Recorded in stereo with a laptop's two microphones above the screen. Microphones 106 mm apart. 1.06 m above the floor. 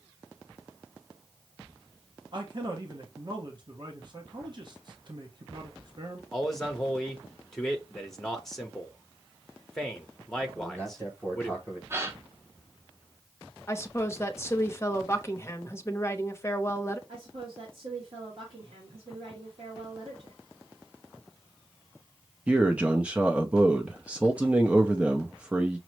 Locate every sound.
2.3 s a man speaking: 45° right (ahead or behind), 0.9 m
6.3 s a man speaking: 5° left (ahead or behind), 0.9 m
10.6 s a man speaking: 20° right (ahead or behind), 0.8 m
11.9 s a gasp: 25° right (ahead or behind), 0.7 m
13.7 s a woman speaking: 25° left (ahead or behind), 0.9 m
17.1 s a woman speaking: 55° right (ahead or behind), 1.5 m
22.5 s a man speaking: 10° right (ahead or behind), 0.6 m